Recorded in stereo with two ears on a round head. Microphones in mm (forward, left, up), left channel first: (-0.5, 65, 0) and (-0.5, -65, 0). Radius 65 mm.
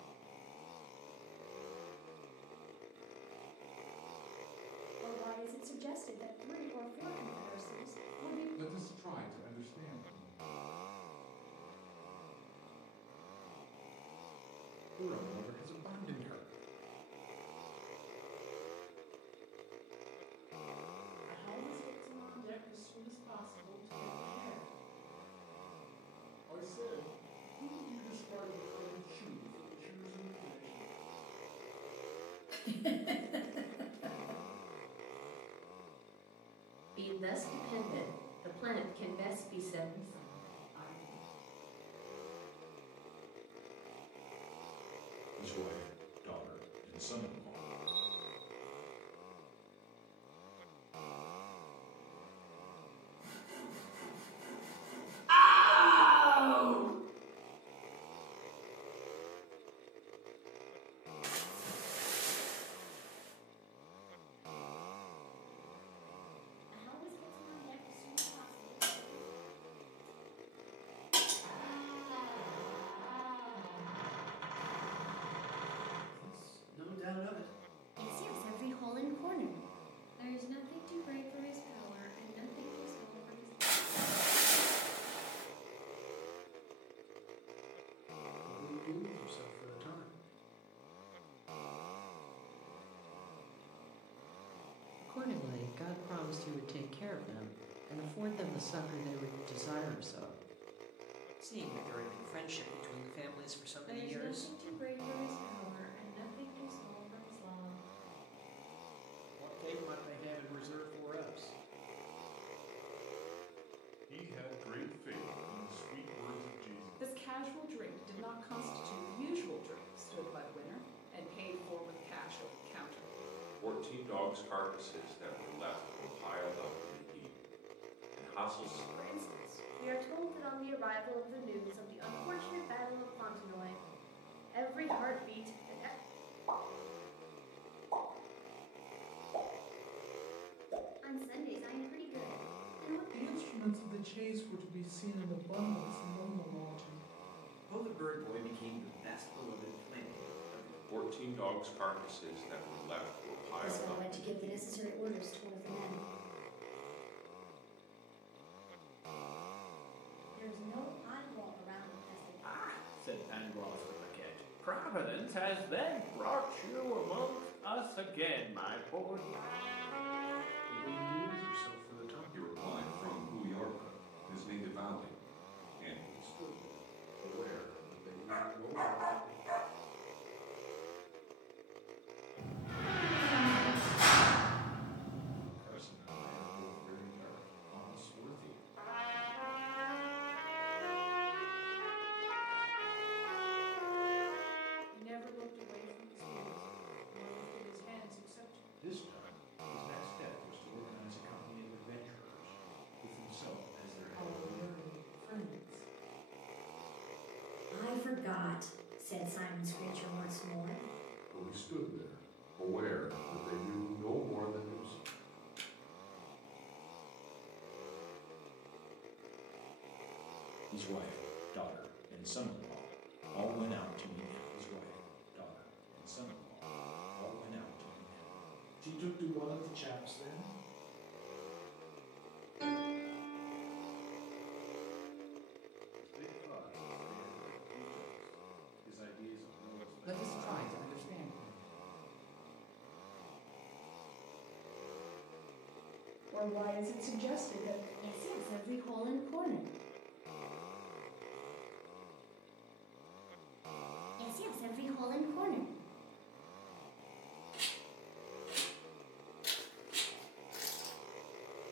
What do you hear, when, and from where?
5.0 s a woman speaking: 20° right (ahead or behind), 0.6 m
8.6 s a man speaking: 30° right (ahead or behind), 1.2 m
15.0 s a man speaking: 50° right (ahead or behind), 0.6 m
21.3 s a woman speaking: 65° right (ahead or behind), 1.1 m
26.5 s a man speaking: 20° right (ahead or behind), 0.7 m
32.5 s a giggle: 25° left (ahead or behind), 0.6 m
37.0 s a woman speaking: 85° right, 1.4 m
39.9 s a woman speaking: 60° right (ahead or behind), 1.0 m
45.4 s a man speaking: 40° left (ahead or behind), 1.1 m
47.9 s a bell: 15° right (ahead or behind), 0.6 m
53.2 s sawing: 40° right (ahead or behind), 1.8 m
55.3 s a scream: 25° right (ahead or behind), 1.3 m
61.2 s a splash: 70° right (ahead or behind), 0.7 m
66.7 s a woman speaking: 35° left (ahead or behind), 1.0 m
68.2 s a crack: 10° right (ahead or behind), 0.9 m
71.4 s a squeak: 30° right (ahead or behind), 1.1 m
76.1 s a man speaking: 70° right (ahead or behind), 1.7 m
78.0 s a woman speaking: 75° right (ahead or behind), 0.6 m
80.2 s a woman speaking: 65° left (ahead or behind), 0.7 m
83.6 s a splash: 20° right (ahead or behind), 1.3 m
88.5 s a man speaking: 35° left (ahead or behind), 0.7 m
95.0 s a woman speaking: 5° right (ahead or behind), 0.5 m
101.4 s a man speaking: centre (ahead or behind), 0.6 m
103.9 s a woman speaking: 50° right (ahead or behind), 1.8 m
109.4 s a man speaking: 40° right (ahead or behind), 0.6 m
114.1 s a man speaking: 10° left (ahead or behind), 0.7 m
117.0 s a woman speaking: 10° right (ahead or behind), 0.6 m
123.6 s a man speaking: centre (ahead or behind), 1.2 m
128.9 s a woman speaking: 75° right (ahead or behind), 0.8 m
134.9 s a pop: 55° right (ahead or behind), 1.8 m
141.0 s a woman speaking: 70° left (ahead or behind), 0.7 m
143.1 s a woman speaking: 70° right (ahead or behind), 1.1 m
147.7 s a man speaking: 65° right (ahead or behind), 1.5 m
150.9 s a man speaking: 5° left (ahead or behind), 0.7 m
153.6 s a woman speaking: 65° right (ahead or behind), 1.4 m
160.3 s a woman speaking: 50° right (ahead or behind), 1.9 m
162.4 s a man speaking: 15° left (ahead or behind), 0.5 m
169.3 s a trumpet: 40° right (ahead or behind), 0.6 m
170.7 s a man speaking: 10° right (ahead or behind), 0.7 m
172.3 s a man speaking: 20° right (ahead or behind), 1.1 m
176.0 s a man speaking: 55° right (ahead or behind), 2.0 m
178.3 s a dog barking: 10° right (ahead or behind), 1.9 m
182.4 s a door slam: 35° left (ahead or behind), 0.9 m
185.6 s a man speaking: 55° right (ahead or behind), 1.9 m
188.8 s a trumpet: 40° left (ahead or behind), 1.0 m
194.9 s a woman speaking: 5° left (ahead or behind), 1.1 m
198.8 s a man speaking: 80° right, 0.6 m
204.2 s a woman speaking: 40° right (ahead or behind), 1.0 m
207.7 s a woman speaking: 55° left (ahead or behind), 0.9 m
211.3 s a man speaking: 15° left (ahead or behind), 1.3 m
215.1 s a camera shutter: 45° right (ahead or behind), 0.5 m
220.7 s a man speaking: 30° left (ahead or behind), 0.5 m
224.5 s a man speaking: 65° right (ahead or behind), 1.1 m
228.8 s a man speaking: 20° right (ahead or behind), 1.0 m
232.6 s a piano: 25° right (ahead or behind), 1.5 m
236.0 s a man speaking: 40° left (ahead or behind), 0.5 m
240.1 s a man speaking: 25° right (ahead or behind), 0.7 m
246.3 s a woman speaking: 45° right (ahead or behind), 0.7 m
248.0 s a woman speaking: 30° left (ahead or behind), 0.5 m
254.2 s a woman speaking: 70° right (ahead or behind), 0.7 m
257.5 s a rattle: 85° right, 1.5 m
259.4 s a zipper: 70° left (ahead or behind), 0.6 m